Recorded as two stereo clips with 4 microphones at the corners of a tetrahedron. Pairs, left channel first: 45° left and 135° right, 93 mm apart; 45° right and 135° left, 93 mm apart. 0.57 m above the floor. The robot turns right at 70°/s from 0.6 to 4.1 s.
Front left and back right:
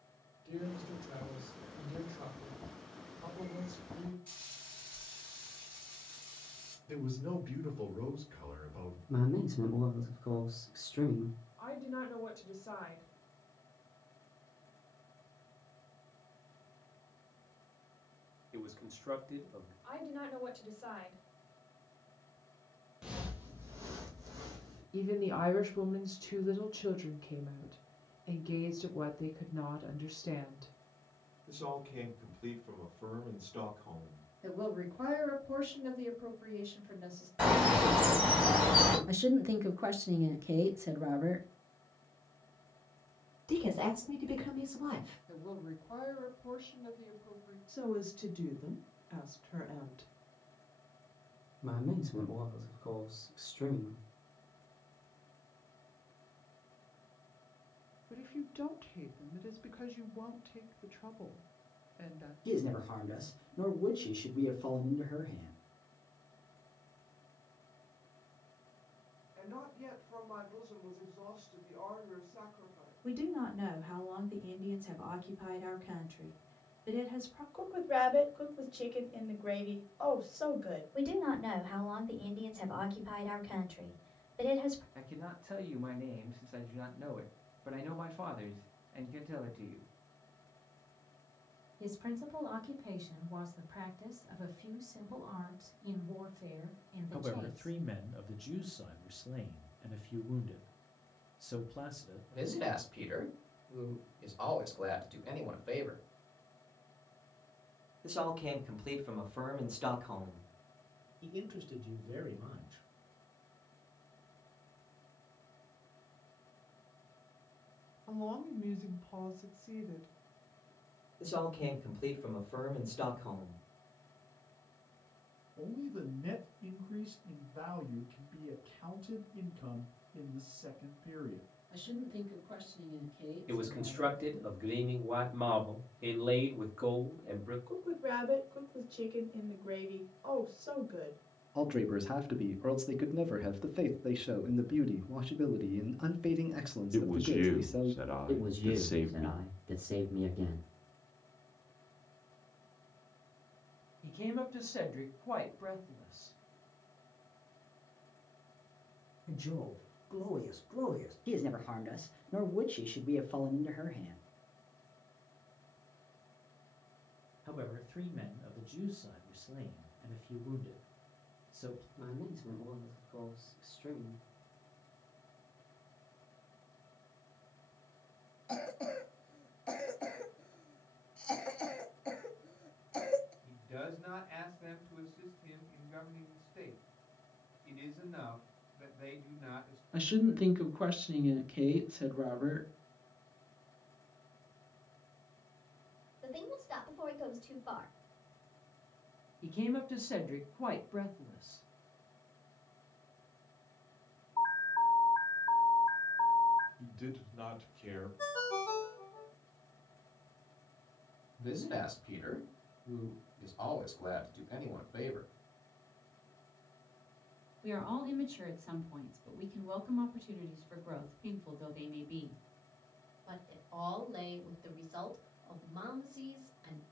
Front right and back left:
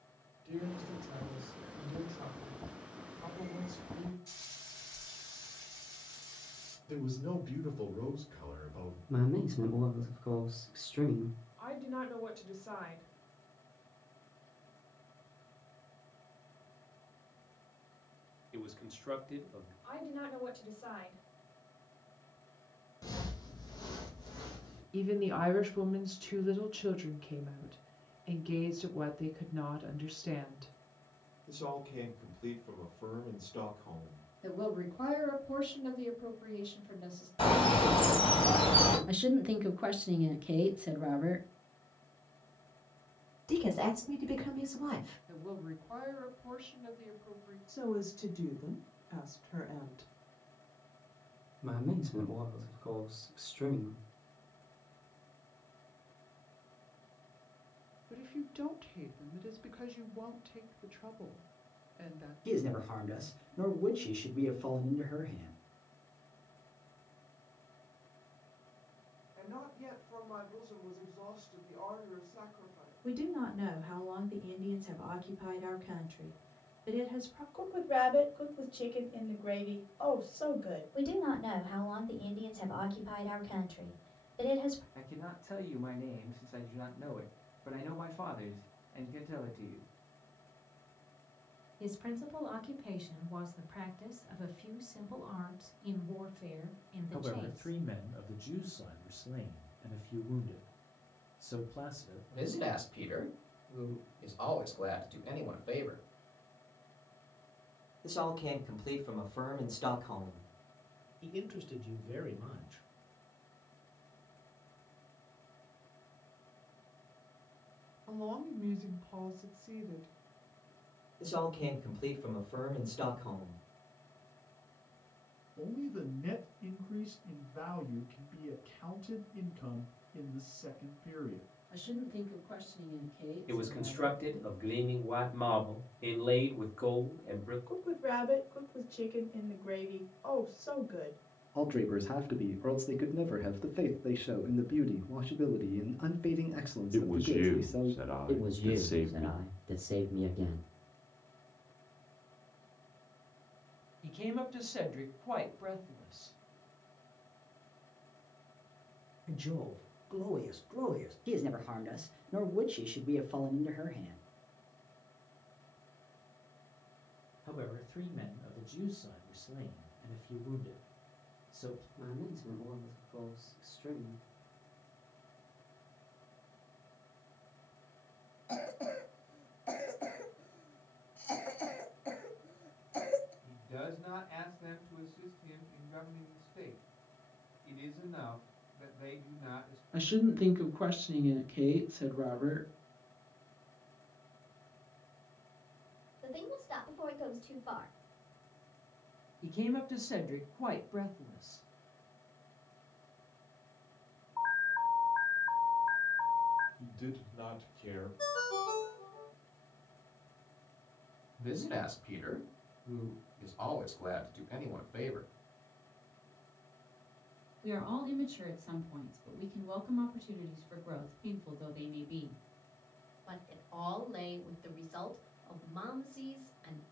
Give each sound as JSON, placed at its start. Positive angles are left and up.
{"t": 0.5, "sound": "a man speaking", "azimuth_deg": 55, "distance_m": 2.5}
{"t": 4.3, "sound": "frying", "azimuth_deg": -25, "distance_m": 1.8}
{"t": 6.9, "sound": "a man speaking", "azimuth_deg": -70, "distance_m": 2.0}
{"t": 9.1, "sound": "a man speaking", "azimuth_deg": 25, "distance_m": 0.7}
{"t": 11.6, "sound": "a woman speaking", "azimuth_deg": 35, "distance_m": 1.0}
{"t": 18.5, "sound": "a man speaking", "azimuth_deg": -150, "distance_m": 0.8}
{"t": 19.8, "sound": "a woman speaking", "azimuth_deg": -55, "distance_m": 2.5}
{"t": 23.0, "sound": "footsteps", "azimuth_deg": -60, "distance_m": 0.7}
{"t": 24.9, "sound": "a woman speaking", "azimuth_deg": 45, "distance_m": 1.4}
{"t": 31.5, "sound": "a man speaking", "azimuth_deg": -65, "distance_m": 1.9}
{"t": 34.4, "sound": "a woman speaking", "azimuth_deg": -75, "distance_m": 2.0}
{"t": 37.4, "sound": "a bird", "azimuth_deg": -60, "distance_m": 2.5}
{"t": 39.1, "sound": "a woman speaking", "azimuth_deg": -165, "distance_m": 0.7}
{"t": 43.5, "sound": "a woman speaking", "azimuth_deg": -110, "distance_m": 2.0}
{"t": 45.3, "sound": "a woman speaking", "azimuth_deg": 55, "distance_m": 0.9}
{"t": 47.7, "sound": "a woman speaking", "azimuth_deg": -20, "distance_m": 1.3}
{"t": 51.6, "sound": "a man speaking", "azimuth_deg": 40, "distance_m": 1.4}
{"t": 58.1, "sound": "a woman speaking", "azimuth_deg": 75, "distance_m": 0.7}
{"t": 62.5, "sound": "a man speaking", "azimuth_deg": 25, "distance_m": 1.6}
{"t": 69.3, "sound": "a woman speaking", "azimuth_deg": -60, "distance_m": 1.6}
{"t": 73.0, "sound": "a woman speaking", "azimuth_deg": -175, "distance_m": 1.3}
{"t": 77.5, "sound": "a woman speaking", "azimuth_deg": -50, "distance_m": 2.0}
{"t": 80.9, "sound": "a woman speaking", "azimuth_deg": -55, "distance_m": 2.5}
{"t": 85.0, "sound": "a man speaking", "azimuth_deg": -70, "distance_m": 0.8}
{"t": 91.8, "sound": "a woman speaking", "azimuth_deg": -145, "distance_m": 1.3}
{"t": 97.1, "sound": "a man speaking", "azimuth_deg": -40, "distance_m": 0.6}
{"t": 102.3, "sound": "a man speaking", "azimuth_deg": -50, "distance_m": 1.7}
{"t": 108.0, "sound": "a man speaking", "azimuth_deg": -60, "distance_m": 1.2}
{"t": 111.2, "sound": "a man speaking", "azimuth_deg": -145, "distance_m": 1.2}
{"t": 118.1, "sound": "a woman speaking", "azimuth_deg": 90, "distance_m": 0.7}
{"t": 121.2, "sound": "a man speaking", "azimuth_deg": -25, "distance_m": 1.8}
{"t": 125.6, "sound": "a man speaking", "azimuth_deg": -115, "distance_m": 2.0}
{"t": 131.7, "sound": "a woman speaking", "azimuth_deg": -110, "distance_m": 2.0}
{"t": 133.5, "sound": "a man speaking", "azimuth_deg": -85, "distance_m": 1.2}
{"t": 137.7, "sound": "a woman speaking", "azimuth_deg": -105, "distance_m": 1.8}
{"t": 141.6, "sound": "a man speaking", "azimuth_deg": -65, "distance_m": 0.7}
{"t": 146.9, "sound": "a man speaking", "azimuth_deg": -15, "distance_m": 0.6}
{"t": 148.3, "sound": "a man speaking", "azimuth_deg": 175, "distance_m": 0.9}
{"t": 154.0, "sound": "a woman speaking", "azimuth_deg": 50, "distance_m": 1.1}
{"t": 159.3, "sound": "a man speaking", "azimuth_deg": 55, "distance_m": 1.2}
{"t": 161.3, "sound": "a man speaking", "azimuth_deg": 85, "distance_m": 0.6}
{"t": 167.4, "sound": "a man speaking", "azimuth_deg": -70, "distance_m": 0.9}
{"t": 172.0, "sound": "a man speaking", "azimuth_deg": -30, "distance_m": 1.4}
{"t": 178.5, "sound": "a cough", "azimuth_deg": -15, "distance_m": 0.6}
{"t": 183.4, "sound": "a man speaking", "azimuth_deg": -55, "distance_m": 3.0}
{"t": 189.9, "sound": "a woman speaking", "azimuth_deg": 165, "distance_m": 0.8}
{"t": 196.2, "sound": "a woman speaking", "azimuth_deg": -50, "distance_m": 2.5}
{"t": 199.4, "sound": "a woman speaking", "azimuth_deg": -15, "distance_m": 0.8}
{"t": 204.4, "sound": "an alarm", "azimuth_deg": 35, "distance_m": 0.8}
{"t": 206.8, "sound": "a man speaking", "azimuth_deg": -55, "distance_m": 1.2}
{"t": 208.2, "sound": "a ringtone", "azimuth_deg": -25, "distance_m": 1.1}
{"t": 211.4, "sound": "a man speaking", "azimuth_deg": 15, "distance_m": 1.6}
{"t": 217.6, "sound": "a woman speaking", "azimuth_deg": 175, "distance_m": 1.2}
{"t": 223.3, "sound": "a woman speaking", "azimuth_deg": -120, "distance_m": 1.7}